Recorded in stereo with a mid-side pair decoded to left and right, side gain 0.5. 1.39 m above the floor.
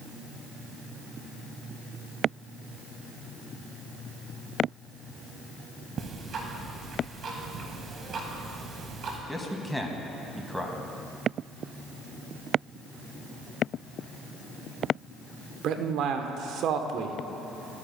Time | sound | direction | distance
6.0 | ticking | 50° right | 1.6 m
9.3 | a man speaking | 5° right | 1.6 m
15.6 | a man speaking | 70° right | 0.9 m